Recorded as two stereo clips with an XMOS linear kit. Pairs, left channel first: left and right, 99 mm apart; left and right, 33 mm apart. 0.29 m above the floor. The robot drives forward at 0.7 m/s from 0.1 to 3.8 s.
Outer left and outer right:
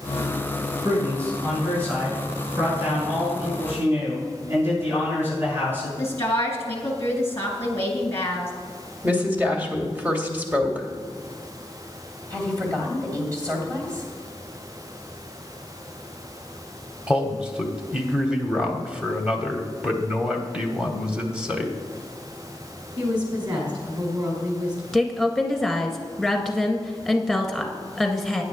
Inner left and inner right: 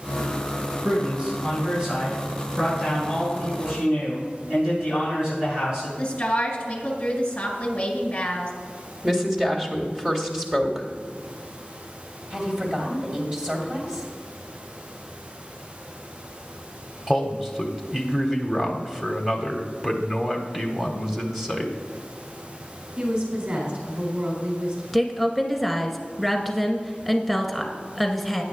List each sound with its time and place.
0.8 s a man speaking: 30° right (ahead or behind), 4.5 m; by 5.9 s 20° right (ahead or behind), 6.5 m
6.0 s a woman speaking: 25° left (ahead or behind), 3 m
9.0 s a woman speaking: 15° right (ahead or behind), 1.6 m
12.3 s a woman speaking: 35° right (ahead or behind), 1.9 m
17.1 s a man speaking: 10° right (ahead or behind), 1.2 m
23.0 s a woman speaking: 45° right (ahead or behind), 4.5 m
24.9 s a woman speaking: centre (ahead or behind), 1.3 m